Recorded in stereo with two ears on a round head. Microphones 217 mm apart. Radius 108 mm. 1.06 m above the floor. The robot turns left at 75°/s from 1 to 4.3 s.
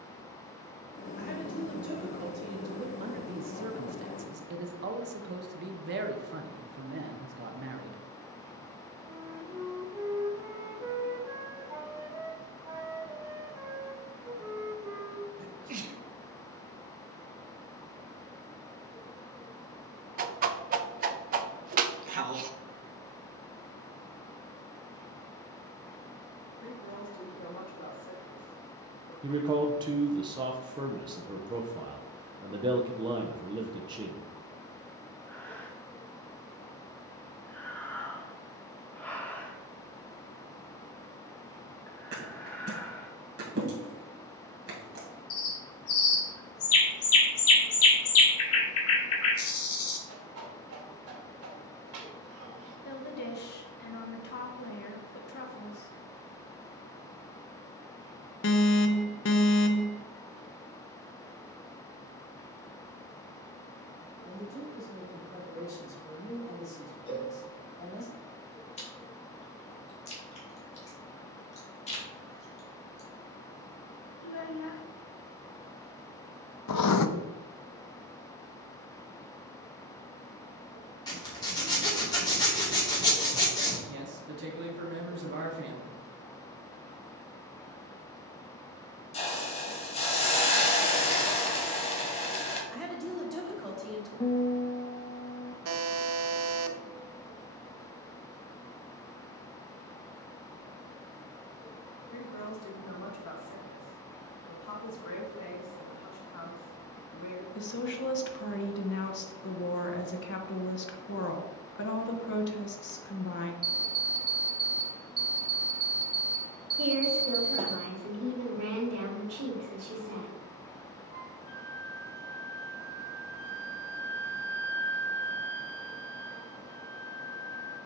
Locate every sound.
1.2 s a woman speaking: 45° left, 2 m; by 2.9 s 85° right, 2 m
3.0 s a man speaking: 30° right, 1.0 m; by 8.0 s 130° right, 1.0 m
9.0 s a flute: 15° right (ahead or behind), 0.8 m
15.4 s a sneeze: 35° right (ahead or behind), 1.1 m
20.2 s a whoosh: 35° right (ahead or behind), 0.6 m
26.6 s a woman speaking: 35° left (ahead or behind), 2.5 m
29.2 s a man speaking: 20° right (ahead or behind), 0.7 m
35.3 s breathing: 5° left (ahead or behind), 0.9 m
42.1 s a thud: 45° right (ahead or behind), 2.5 m
45.3 s a bird: 65° left (ahead or behind), 1.3 m
50.1 s a whoosh: 65° right (ahead or behind), 2.5 m
52.9 s a woman speaking: 45° left (ahead or behind), 1.3 m
58.4 s an alarm: 50° left (ahead or behind), 0.7 m
64.2 s a man speaking: 15° left (ahead or behind), 3 m
67.1 s a cowbell: 25° left (ahead or behind), 1.6 m
68.8 s chewing: 30° left (ahead or behind), 2.5 m
74.2 s a child speaking: 60° left (ahead or behind), 0.8 m
76.7 s writing: 75° left (ahead or behind), 0.6 m
81.1 s a zipper: 20° left (ahead or behind), 2.5 m
83.9 s a man speaking: 45° right (ahead or behind), 1.4 m
89.1 s a hiss: 25° left (ahead or behind), 1.6 m
92.7 s a woman speaking: centre (ahead or behind), 1.8 m
94.2 s a guitar: 20° left (ahead or behind), 0.8 m
95.7 s a buzzer: 70° right (ahead or behind), 0.7 m
102.1 s a woman speaking: 75° left (ahead or behind), 2 m
107.5 s a woman speaking: 50° left (ahead or behind), 1.1 m
113.6 s an alarm clock: 20° right (ahead or behind), 1.1 m
116.8 s a woman speaking: 50° right (ahead or behind), 3.5 m
121.1 s a flute: 75° left (ahead or behind), 2.5 m